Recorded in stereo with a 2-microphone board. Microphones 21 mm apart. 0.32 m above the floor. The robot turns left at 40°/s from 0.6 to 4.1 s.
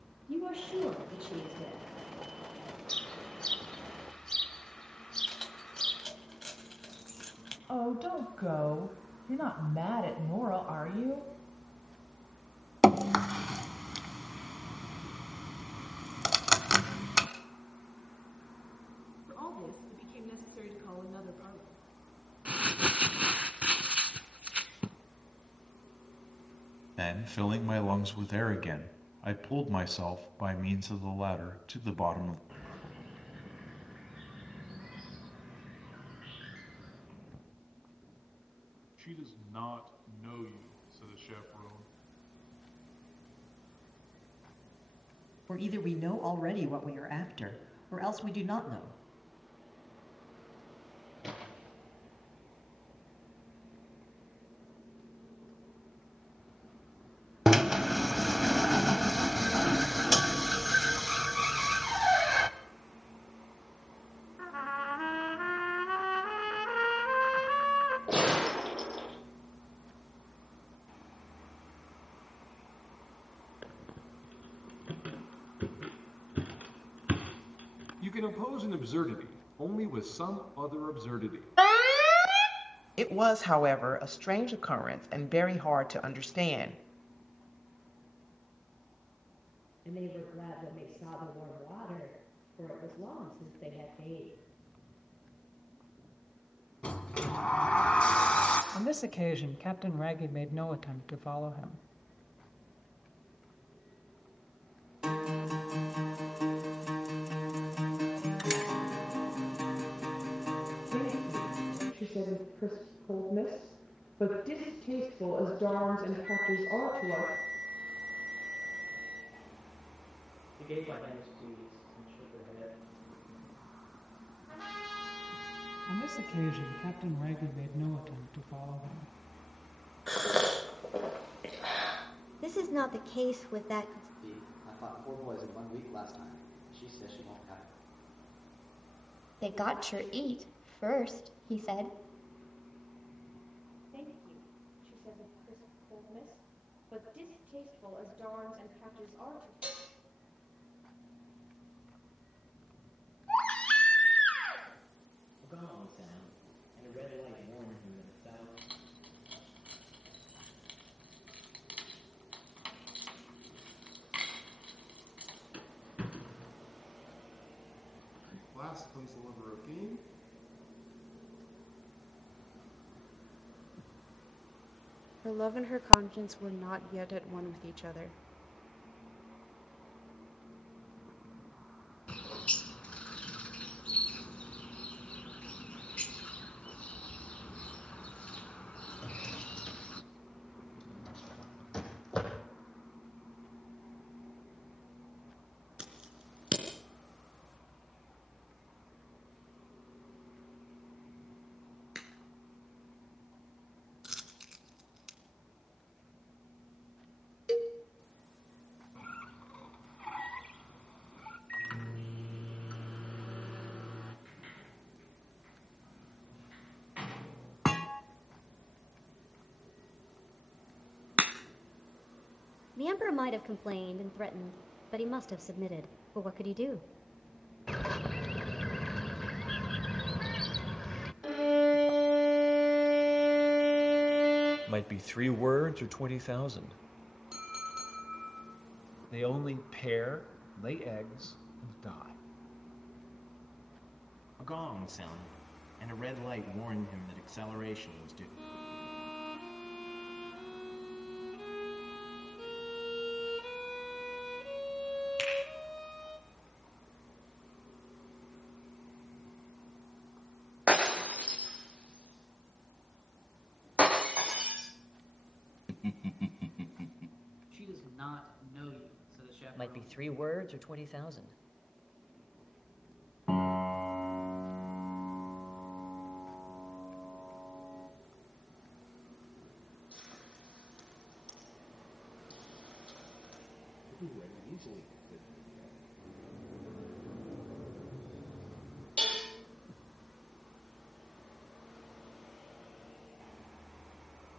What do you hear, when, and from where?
0.3 s a woman speaking: 25° right, 7.5 m; by 1.9 s 75° right, 7.5 m
2.9 s a bird: 40° left (ahead or behind), 1.1 m; by 6.0 s 35° left (ahead or behind), 1.1 m
5.3 s keys jangling: 15° left (ahead or behind), 1.5 m
7.7 s a woman speaking: 50° right (ahead or behind), 1.8 m
12.8 s dripping: centre (ahead or behind), 0.8 m
19.3 s a woman speaking: 65° left (ahead or behind), 4 m
22.4 s crumpling: 65° right (ahead or behind), 0.8 m
27.0 s a man speaking: 10° right (ahead or behind), 1.7 m
32.5 s a bird: 35° right (ahead or behind), 7 m
39.0 s a man speaking: 50° right (ahead or behind), 2.5 m
45.5 s a man speaking: 5° left (ahead or behind), 2 m
51.2 s a splash: 80° right, 8.5 m
57.5 s a drill: 25° right (ahead or behind), 0.7 m
64.4 s a trumpet: 5° left (ahead or behind), 1.1 m
68.1 s a gunshot: 50° right (ahead or behind), 8.5 m
73.6 s a squeak: 75° right (ahead or behind), 1.6 m
78.0 s a man speaking: centre (ahead or behind), 3 m
81.6 s an alarm: 5° right (ahead or behind), 0.9 m
83.0 s a woman speaking: 30° left (ahead or behind), 1.2 m
89.8 s a woman speaking: 45° left (ahead or behind), 7 m
96.8 s a sliding door: 70° left (ahead or behind), 1.7 m
98.7 s a woman speaking: 40° left (ahead or behind), 1.3 m
105.0 s a guitar: 35° right (ahead or behind), 0.9 m
110.9 s a woman speaking: 45° left (ahead or behind), 7.5 m
116.2 s a flute: 50° right (ahead or behind), 2.0 m
120.6 s a man speaking: 70° right (ahead or behind), 9 m
124.5 s a trumpet: 15° right (ahead or behind), 8 m
125.9 s a woman speaking: 5° left (ahead or behind), 6 m
130.1 s a gasp: 30° left (ahead or behind), 7 m
132.4 s a woman speaking: 25° left (ahead or behind), 1.0 m
134.2 s a man speaking: 45° left (ahead or behind), 9.5 m
139.4 s a woman speaking: 30° left (ahead or behind), 1.9 m
143.9 s a woman speaking: 70° right (ahead or behind), 8.5 m
149.6 s dishes clattering: 80° right, 5 m
153.3 s a baby crying: 75° left (ahead or behind), 2.5 m
155.4 s a man speaking: 45° left (ahead or behind), 7.5 m
158.6 s keys jangling: 65° right (ahead or behind), 2.0 m
165.5 s a rattle: 80° right, 1.3 m
168.5 s a man speaking: 25° right (ahead or behind), 4 m
175.2 s a woman speaking: 20° right (ahead or behind), 0.9 m
182.1 s a bird: 80° left, 0.8 m
189.0 s a drawer: 35° left (ahead or behind), 4.5 m
195.8 s scissors: 50° right (ahead or behind), 4 m
201.9 s a crack: 20° right (ahead or behind), 1.9 m
204.0 s a dropped coin: 25° right (ahead or behind), 1.5 m
207.5 s a cowbell: 40° right (ahead or behind), 1.3 m
208.9 s a squeak: 65° left (ahead or behind), 1.2 m
211.5 s a microwave: 65° left (ahead or behind), 3 m
214.2 s a sliding door: 65° right (ahead or behind), 10 m
217.7 s a thud: 40° left (ahead or behind), 0.6 m
221.2 s a crack: 85° right, 0.8 m
222.8 s a woman speaking: 20° right (ahead or behind), 0.8 m
227.7 s a bird: 15° left (ahead or behind), 0.6 m
231.2 s a violin: 30° right (ahead or behind), 7 m
234.7 s a man speaking: 5° left (ahead or behind), 1.0 m
237.3 s a clink: 40° right (ahead or behind), 7 m
239.1 s a man speaking: 45° left (ahead or behind), 1.4 m
244.4 s a man speaking: 5° left (ahead or behind), 3 m
248.4 s a violin: 30° left (ahead or behind), 1.9 m
255.2 s a finger snap: 30° left (ahead or behind), 9 m
260.7 s breaking glass: 75° right (ahead or behind), 9 m
265.7 s laughter: 20° right (ahead or behind), 1.3 m
267.5 s a man speaking: 45° right (ahead or behind), 4 m
269.6 s a man speaking: 20° left (ahead or behind), 1.3 m
273.3 s a piano: 20° left (ahead or behind), 1.9 m
279.9 s frying: 50° left (ahead or behind), 7 m
283.9 s a man speaking: 70° right (ahead or behind), 6.5 m
286.0 s a sliding door: 70° right (ahead or behind), 9 m
289.0 s dishes clattering: 60° left (ahead or behind), 6 m